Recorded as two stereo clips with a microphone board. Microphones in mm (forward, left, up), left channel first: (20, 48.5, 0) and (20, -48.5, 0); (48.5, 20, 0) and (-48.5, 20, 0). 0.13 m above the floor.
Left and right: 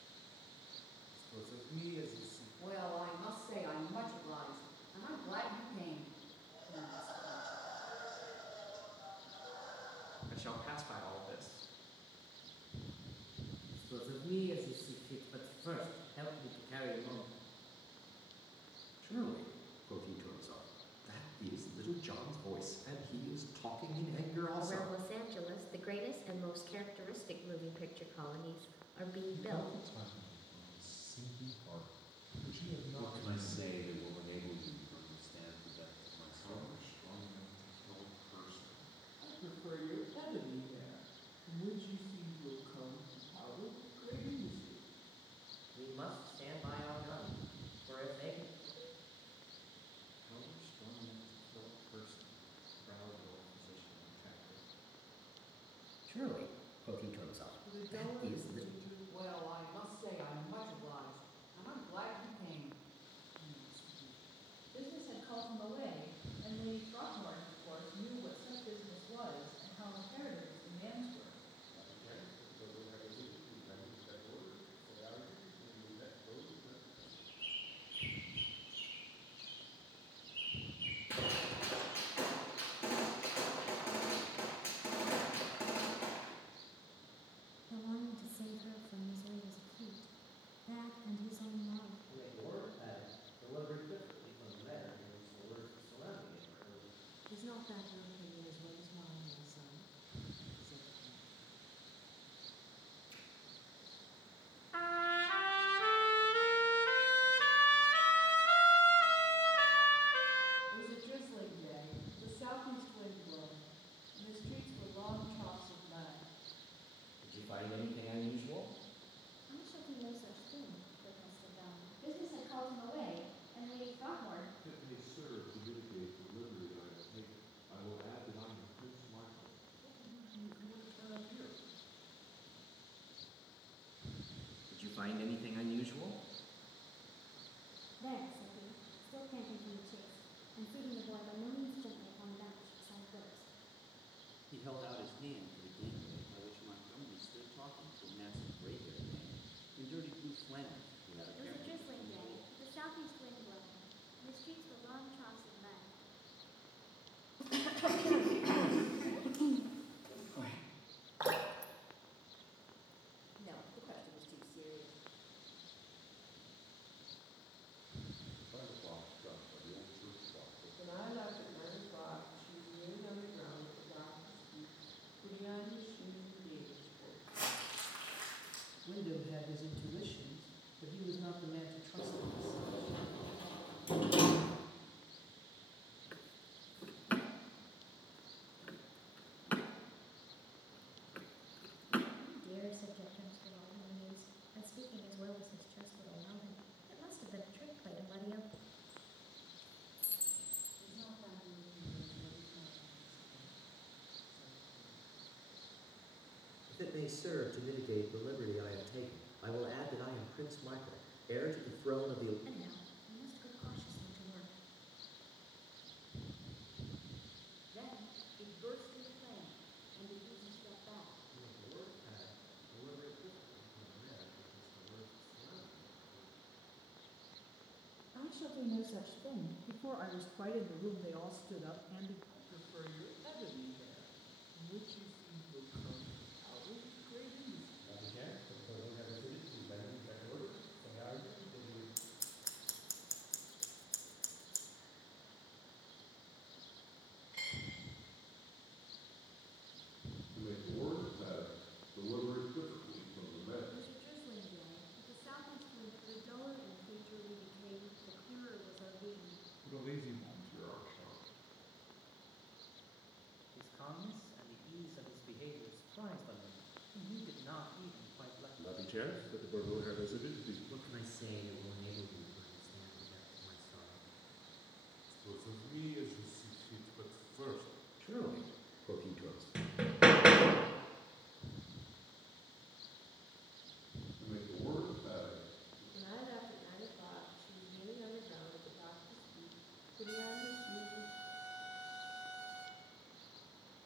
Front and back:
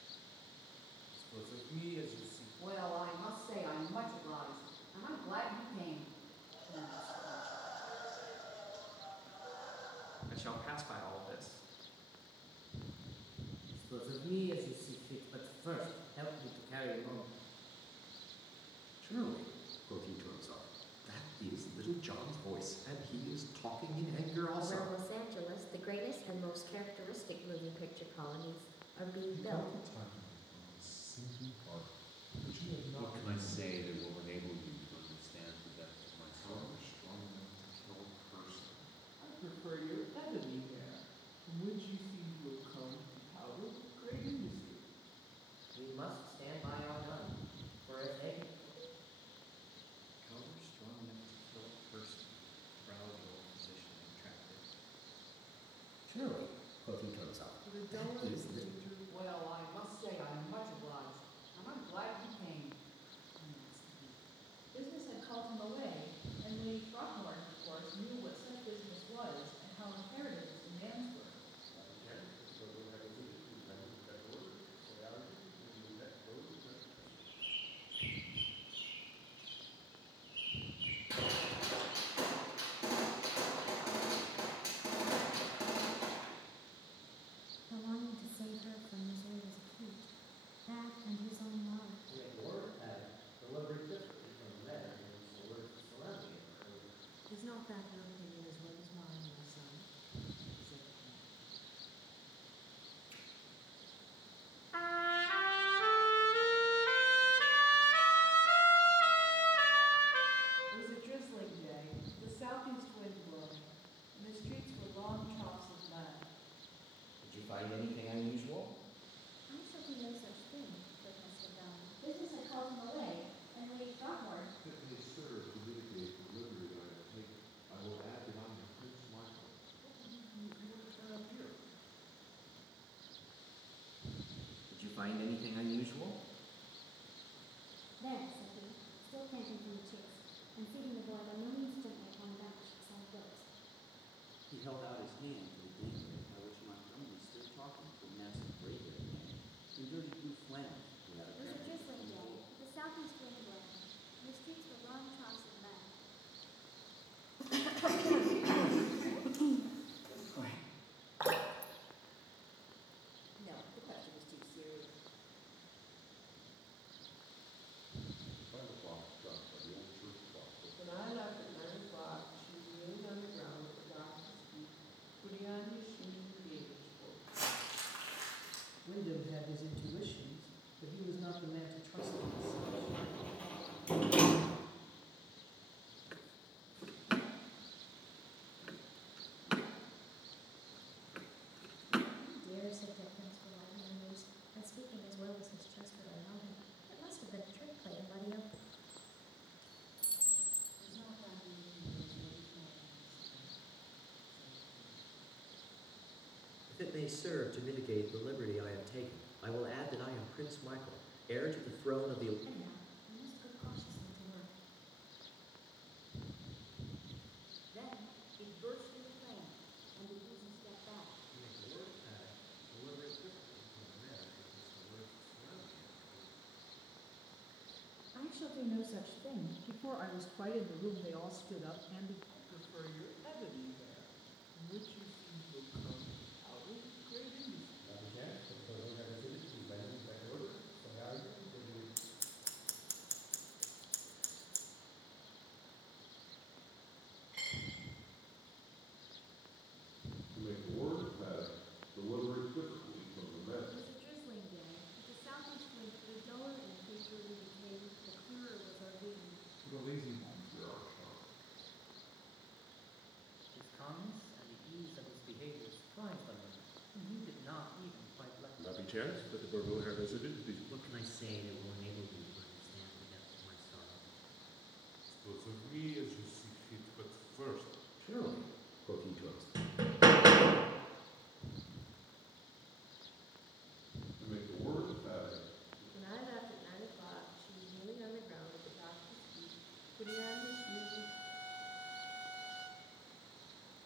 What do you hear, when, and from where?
1.1 s a man speaking: 65° right, 1.3 m
2.6 s a woman speaking: 105° left, 4.5 m
6.5 s laughter: 100° left, 4 m
10.3 s a man speaking: 80° left, 1.9 m
13.7 s a man speaking: 150° left, 1.3 m
19.0 s a man speaking: 95° left, 1.9 m
24.6 s a woman speaking: 20° left, 1.4 m
29.3 s a man speaking: 50° left, 3 m
33.0 s a man speaking: 65° left, 2 m
36.2 s a man speaking: 70° left, 3.5 m
39.2 s a woman speaking: 105° left, 4 m
45.8 s a man speaking: 165° right, 1.8 m
48.8 s a cowbell: 125° left, 4 m
50.1 s a man speaking: 90° left, 2 m
56.1 s a man speaking: 155° right, 1.6 m
57.6 s a woman speaking: 80° left, 1.8 m
59.1 s a woman speaking: 60° left, 3.5 m
64.7 s a woman speaking: 125° left, 4 m
71.7 s a man speaking: 70° left, 4.5 m
77.0 s a bird: 150° left, 1.8 m
81.1 s a gunshot: 145° left, 2.5 m
87.7 s a woman speaking: 110° left, 1.6 m
92.1 s a man speaking: 100° left, 3.5 m
97.3 s a woman speaking: 70° left, 1.4 m
103.1 s a finger snap: 115° left, 2.5 m
104.7 s a trumpet: 45° left, 0.9 m
110.7 s a woman speaking: 70° left, 3 m
117.2 s a man speaking: 60° left, 3.5 m
119.5 s a woman speaking: 55° left, 2 m
122.0 s a woman speaking: 170° left, 3 m
124.5 s a man speaking: 125° left, 2.5 m
129.8 s a man speaking: 165° right, 1.7 m
134.7 s a man speaking: 170° left, 1.1 m
138.0 s a woman speaking: 135° left, 2.5 m
144.5 s a man speaking: straight ahead, 1.2 m
151.4 s a woman speaking: 20° left, 1.2 m
157.4 s throat clearing: 55° left, 1.4 m
161.2 s dripping: 135° right, 1.4 m
163.4 s a woman speaking: 135° left, 2.5 m
168.5 s a man speaking: 70° left, 3 m
170.8 s a woman speaking: 75° left, 3 m
177.3 s crumpling: 125° left, 3 m
178.8 s a man speaking: 165° left, 3 m
182.0 s a sliding door: 75° left, 0.5 m
186.1 s a drawer: 110° left, 0.6 m
192.2 s a woman speaking: 30° right, 1.3 m
198.5 s a chime: 20° right, 1.0 m
200.8 s a woman speaking: 145° left, 3 m
206.7 s a man speaking: 95° right, 1.4 m
212.4 s a woman speaking: straight behind, 2 m
217.7 s a woman speaking: 140° right, 1.5 m
221.3 s a man speaking: 100° right, 1.7 m
228.1 s a woman speaking: 120° left, 2 m
229.7 s a woman speaking: 110° right, 1.0 m
232.3 s a woman speaking: 50° right, 1.3 m
237.8 s a man speaking: 45° left, 2.5 m
242.0 s scissors: 50° left, 0.7 m
247.3 s a dropped coin: 110° left, 4.5 m
250.3 s a man speaking: 105° left, 3 m
253.7 s a woman speaking: 105° left, 1.1 m
256.0 s a woman speaking: 25° right, 1.1 m
259.6 s a man speaking: 35° left, 2.5 m
263.6 s a man speaking: 115° left, 2.0 m
268.6 s a man speaking: 80° left, 1.4 m
270.7 s a man speaking: 110° right, 1.3 m
275.1 s a man speaking: 70° right, 1.4 m
278.0 s a man speaking: 20° left, 1.5 m
279.6 s hammering: 165° right, 0.5 m
284.2 s a man speaking: 75° left, 4 m
285.9 s a woman speaking: 80° left, 1.7 m
290.1 s a trumpet: 135° right, 1.5 m